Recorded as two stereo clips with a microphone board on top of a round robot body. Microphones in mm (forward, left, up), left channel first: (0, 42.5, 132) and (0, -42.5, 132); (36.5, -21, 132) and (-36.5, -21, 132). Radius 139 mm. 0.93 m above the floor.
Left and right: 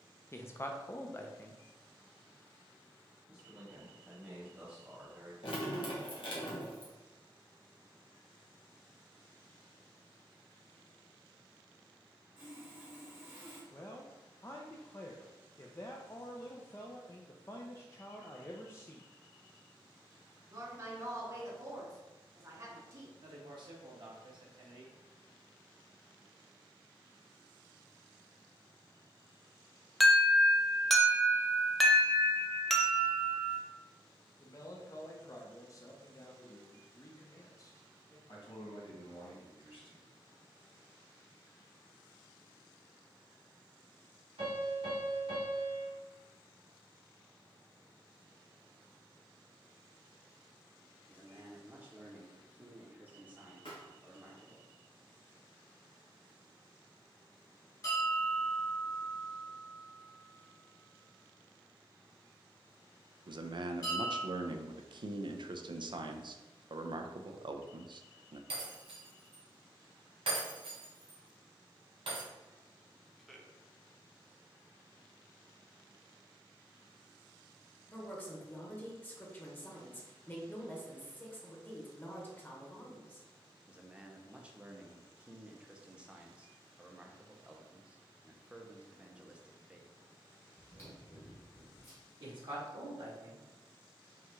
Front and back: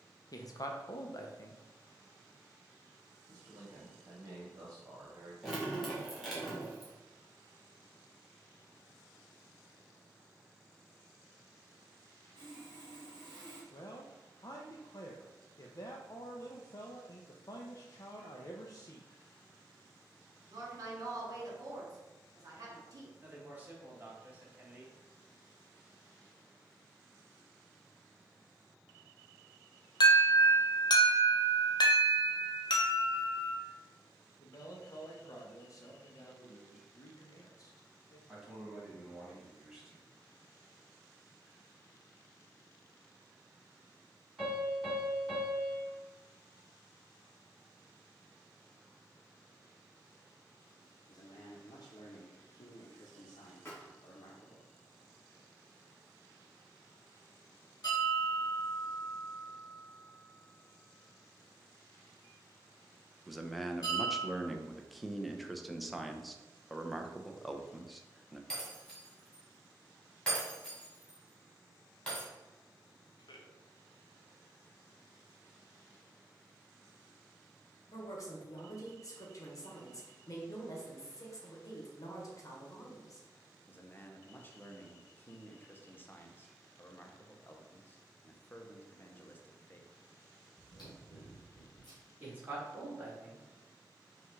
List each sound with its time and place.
0.3 s a man speaking: 30° left, 0.6 m
3.3 s a man speaking: 165° right, 1.3 m
5.4 s dripping: 90° left, 1.3 m
12.4 s sawing: 160° right, 1.0 m
13.7 s a man speaking: 35° left, 0.6 m
20.5 s a woman speaking: 145° right, 1.8 m
23.2 s a man speaking: 120° right, 1.5 m
30.0 s an alarm: straight ahead, 0.7 m
34.4 s a man speaking: 40° left, 0.8 m
38.3 s a man speaking: 95° left, 1.9 m
44.4 s a piano: 95° right, 1.7 m
51.1 s a man speaking: 20° right, 0.8 m
53.6 s a thud: 65° left, 0.9 m
57.8 s a bell: 40° left, 1.5 m
63.3 s a man speaking: 90° right, 0.6 m
68.5 s breaking glass: 85° right, 1.9 m
73.2 s a man speaking: straight ahead, 0.8 m
77.9 s a woman speaking: 25° left, 1.4 m
83.7 s a man speaking: 25° right, 0.8 m
90.6 s chewing: 25° left, 1.0 m
92.2 s a man speaking: 115° right, 2 m